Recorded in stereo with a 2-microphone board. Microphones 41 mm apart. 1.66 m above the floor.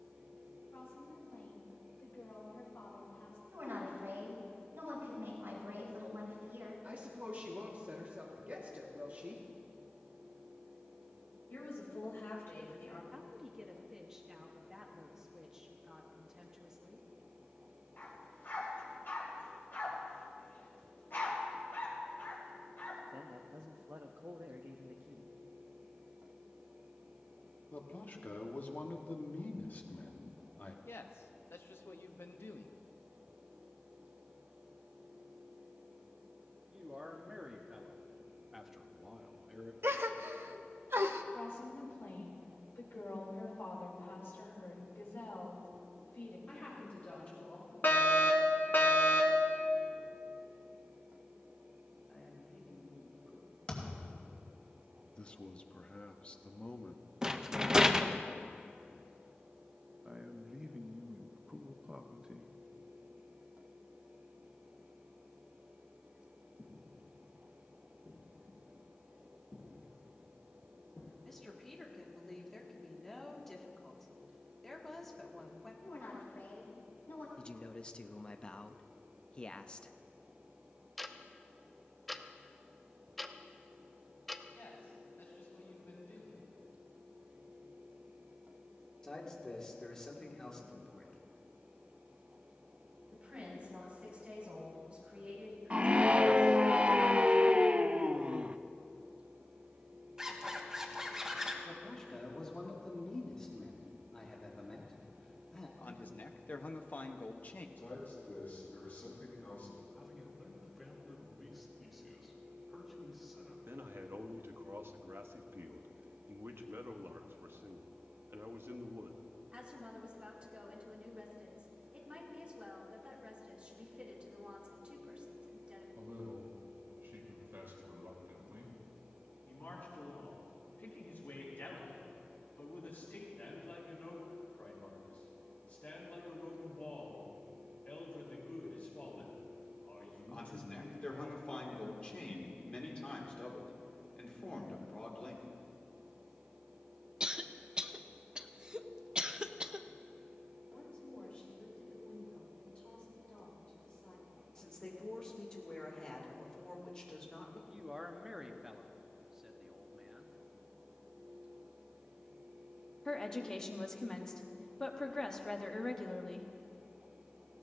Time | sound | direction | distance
0.7 | a woman speaking | 80° left | 4.5 m
3.5 | a woman speaking | 75° right (ahead or behind) | 6 m
6.8 | a woman speaking | 40° right (ahead or behind) | 1.5 m
11.5 | a woman speaking | 75° left (ahead or behind) | 3 m
13.1 | a woman speaking | 15° right (ahead or behind) | 1.0 m
18.0 | a dog barking | 55° left (ahead or behind) | 3 m
23.1 | a man speaking | 75° right (ahead or behind) | 0.6 m
27.7 | a man speaking | 50° left (ahead or behind) | 1.2 m
30.9 | a man speaking | 80° left | 0.8 m
36.7 | a man speaking | 25° right (ahead or behind) | 0.9 m
38.5 | a man speaking | 10° right (ahead or behind) | 0.9 m
39.8 | a gasp | 80° right | 0.6 m
41.3 | a woman speaking | 75° left (ahead or behind) | 3 m
46.5 | a woman speaking | 30° left (ahead or behind) | 5.5 m
47.8 | a fire alarm | 55° left (ahead or behind) | 1.3 m
52.1 | a man speaking | 20° left (ahead or behind) | 2.5 m
53.7 | a thud | 30° left (ahead or behind) | 2.5 m
55.1 | a man speaking | 30° left (ahead or behind) | 0.7 m
57.2 | a rattle | 15° right (ahead or behind) | 0.5 m
60.0 | a man speaking | 20° right (ahead or behind) | 0.6 m
66.6 | footsteps | 15° right (ahead or behind) | 2 m
71.2 | a woman speaking | 5° left (ahead or behind) | 1.7 m
75.8 | a woman speaking | 75° left (ahead or behind) | 4.5 m
77.4 | a man speaking | 25° left (ahead or behind) | 0.5 m
81.0 | ticking | centre (ahead or behind) | 0.6 m
84.5 | a man speaking | 85° left | 4.5 m
89.0 | a man speaking | 15° left (ahead or behind) | 1.8 m
93.1 | a woman speaking | 30° right (ahead or behind) | 5.5 m
95.7 | a scream | 30° right (ahead or behind) | 0.5 m
100.2 | a zipper | 15° right (ahead or behind) | 1.8 m
101.7 | a man speaking | 15° left (ahead or behind) | 1.3 m
105.8 | a man speaking | 45° left (ahead or behind) | 0.9 m
107.8 | a man speaking | 50° left (ahead or behind) | 4 m
110.0 | a man speaking | centre (ahead or behind) | 2.5 m
113.7 | a man speaking | 70° right (ahead or behind) | 1.0 m
119.5 | a woman speaking | 30° right (ahead or behind) | 2.5 m
126.0 | a man speaking | 75° right (ahead or behind) | 3 m
129.5 | a man speaking | 60° left (ahead or behind) | 4 m
133.4 | a man speaking | 35° left (ahead or behind) | 3.5 m
140.3 | a man speaking | 25° left (ahead or behind) | 2 m
147.2 | a cough | 20° right (ahead or behind) | 0.7 m
150.7 | a woman speaking | 30° left (ahead or behind) | 4.5 m
154.6 | a woman speaking | 20° left (ahead or behind) | 2.5 m
157.7 | a man speaking | 10° right (ahead or behind) | 0.9 m
163.1 | a woman speaking | 20° left (ahead or behind) | 1.0 m